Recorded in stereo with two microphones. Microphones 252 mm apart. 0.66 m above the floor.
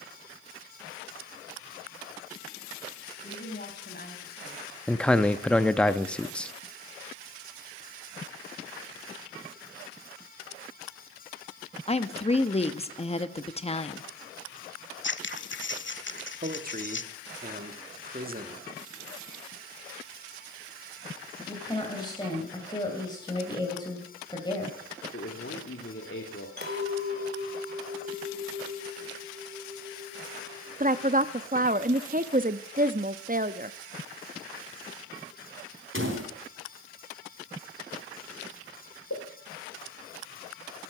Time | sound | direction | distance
3.2 | a woman speaking | 40° left (ahead or behind) | 3.5 m
4.9 | a man speaking | 5° left (ahead or behind) | 0.5 m
11.9 | a woman speaking | 25° left (ahead or behind) | 0.7 m
15.0 | scissors | 50° left (ahead or behind) | 0.7 m
16.4 | a man speaking | 35° right (ahead or behind) | 1.4 m
21.4 | a woman speaking | 15° left (ahead or behind) | 3 m
25.1 | a man speaking | 55° left (ahead or behind) | 2 m
26.6 | a clink | 40° right (ahead or behind) | 2 m
30.8 | a woman speaking | 35° right (ahead or behind) | 0.6 m
35.9 | a door slam | 55° right (ahead or behind) | 3.5 m
39.1 | a pop | 85° left | 8.5 m